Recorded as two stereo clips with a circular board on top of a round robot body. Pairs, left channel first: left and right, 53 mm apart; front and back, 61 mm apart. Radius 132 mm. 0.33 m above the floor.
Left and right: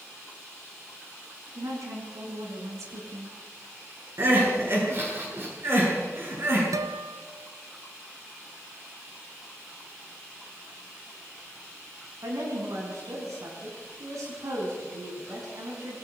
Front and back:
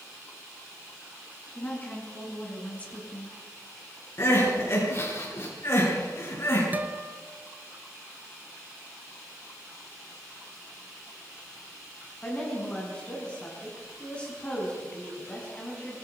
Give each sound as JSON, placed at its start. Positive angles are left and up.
{"t": 1.6, "sound": "a woman speaking", "azimuth_deg": -70, "distance_m": 5.5}
{"t": 4.2, "sound": "crying", "azimuth_deg": -50, "distance_m": 8.0}
{"t": 6.7, "sound": "a guitar", "azimuth_deg": -120, "distance_m": 1.3}
{"t": 12.2, "sound": "a woman speaking", "azimuth_deg": -75, "distance_m": 5.5}